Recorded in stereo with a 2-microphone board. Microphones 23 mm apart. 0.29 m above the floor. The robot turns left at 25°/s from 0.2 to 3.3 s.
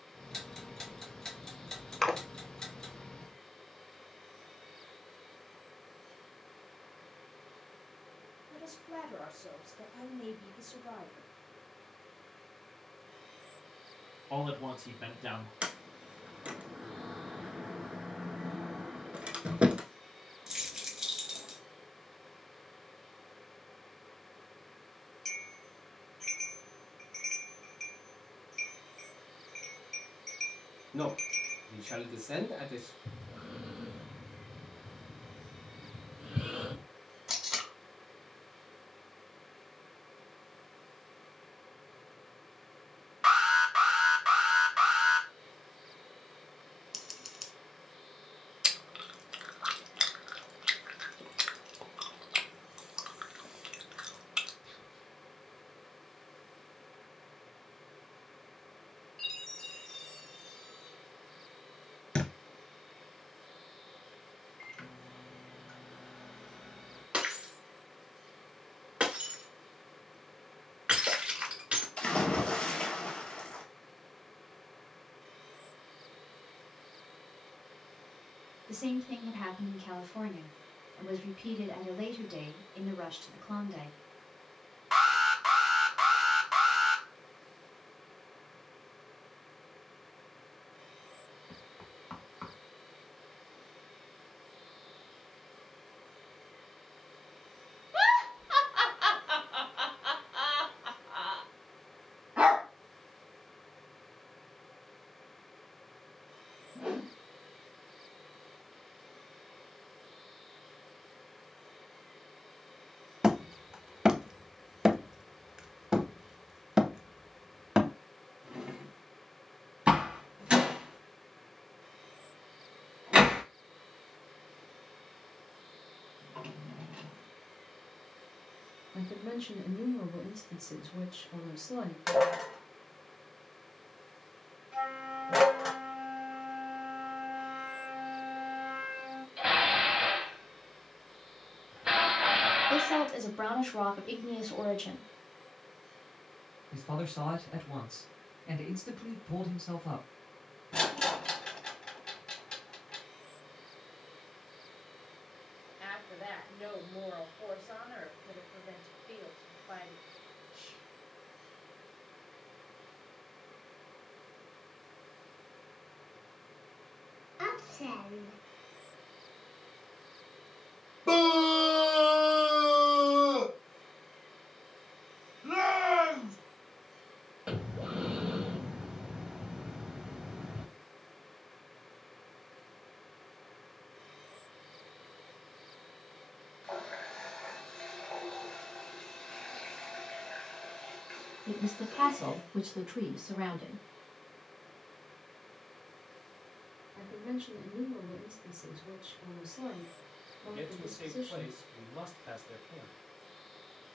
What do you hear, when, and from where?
0.3 s ticking: 15° left (ahead or behind), 1.7 m; by 2.9 s 30° left (ahead or behind), 1.7 m
2.0 s a splash: 15° left (ahead or behind), 0.8 m
8.5 s a woman speaking: 5° left (ahead or behind), 1.2 m
14.3 s a man speaking: 35° right (ahead or behind), 2 m
15.6 s a sliding door: 70° right (ahead or behind), 0.7 m
20.5 s keys jangling: 25° right (ahead or behind), 0.8 m
25.2 s a bell: 10° left (ahead or behind), 0.8 m
30.9 s a man speaking: 40° right (ahead or behind), 2.0 m
33.0 s breathing: 60° right (ahead or behind), 2.0 m
37.3 s tape being pulled: 15° right (ahead or behind), 1.3 m
43.2 s an alarm: 30° right (ahead or behind), 0.8 m
46.9 s scissors: 10° right (ahead or behind), 0.6 m
48.6 s chewing: 35° right (ahead or behind), 0.5 m
54.6 s whispering: 5° right (ahead or behind), 1.2 m
59.2 s a chime: 15° left (ahead or behind), 1.4 m
62.1 s a thud: 50° left (ahead or behind), 0.7 m
64.6 s a microwave: 40° left (ahead or behind), 0.9 m
67.1 s breaking glass: 70° right (ahead or behind), 1.8 m
72.0 s a splash: 65° left (ahead or behind), 1.1 m
78.7 s a woman speaking: 25° right (ahead or behind), 1.5 m
84.9 s an alarm: 5° right (ahead or behind), 0.8 m
91.5 s knocking: 25° left (ahead or behind), 1.2 m
97.9 s a giggle: 10° right (ahead or behind), 0.8 m
102.4 s a dog barking: 80° right, 1.8 m
106.8 s a whoosh: 50° right (ahead or behind), 1.1 m
113.2 s hammering: 35° right (ahead or behind), 0.6 m
118.4 s a drawer: 35° right (ahead or behind), 0.7 m
119.9 s a door slam: 60° right (ahead or behind), 1.1 m
126.2 s a drawer: 80° right, 1.9 m
128.9 s a woman speaking: 20° left (ahead or behind), 0.9 m
132.1 s dishes clattering: 10° right (ahead or behind), 0.8 m
134.7 s a flute: 55° right (ahead or behind), 0.5 m
139.4 s dishes clattering: 25° right (ahead or behind), 0.9 m
142.7 s a woman speaking: 30° left (ahead or behind), 1.0 m
146.7 s a man speaking: 35° left (ahead or behind), 1.5 m
150.7 s a rattle: 40° left (ahead or behind), 0.8 m
155.8 s a woman speaking: 25° left (ahead or behind), 2 m
160.5 s whispering: 30° right (ahead or behind), 1.9 m
167.4 s a child speaking: 5° right (ahead or behind), 1.1 m
171.1 s a scream: 10° left (ahead or behind), 1.4 m
175.4 s a shout: 40° right (ahead or behind), 1.7 m
177.5 s breathing: 45° right (ahead or behind), 0.8 m
186.6 s a running tap: 40° left (ahead or behind), 1.0 m
191.5 s a woman speaking: 45° right (ahead or behind), 1.4 m
196.9 s a woman speaking: 55° right (ahead or behind), 2 m
200.5 s a man speaking: 40° right (ahead or behind), 1.7 m